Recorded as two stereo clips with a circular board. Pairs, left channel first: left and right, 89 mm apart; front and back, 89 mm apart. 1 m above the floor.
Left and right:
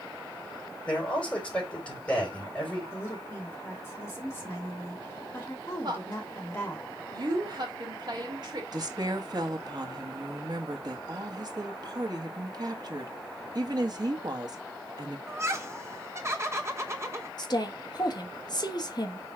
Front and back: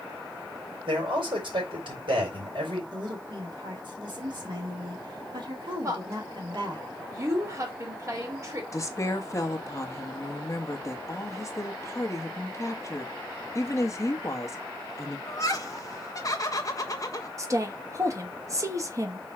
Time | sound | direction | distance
0.9 | a man speaking | 165° left | 4.5 m
2.9 | a woman speaking | 150° left | 1.9 m
5.8 | a woman speaking | 130° right | 3 m
8.7 | a woman speaking | 55° right | 1.3 m
15.3 | laughter | 40° right | 1.3 m
17.4 | a woman speaking | 130° left | 1.2 m